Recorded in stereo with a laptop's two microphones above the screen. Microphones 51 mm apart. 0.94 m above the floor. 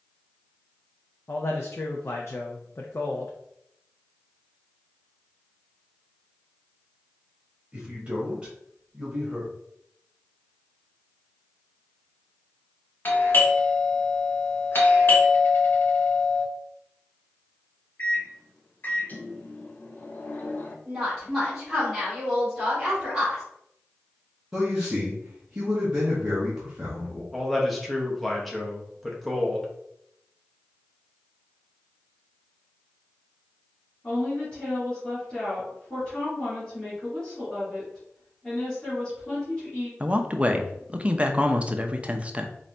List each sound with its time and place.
1.3 s a man speaking: 60° left (ahead or behind), 0.5 m
7.7 s a man speaking: 25° right (ahead or behind), 1.5 m
13.1 s a doorbell: 45° left (ahead or behind), 1.0 m
18.0 s a microwave: 35° left (ahead or behind), 0.6 m
20.9 s a woman speaking: 10° right (ahead or behind), 2 m
24.5 s a man speaking: 15° right (ahead or behind), 0.8 m
27.3 s a man speaking: centre (ahead or behind), 0.8 m
34.0 s a woman speaking: 15° left (ahead or behind), 1.8 m
40.0 s a man speaking: 25° right (ahead or behind), 0.5 m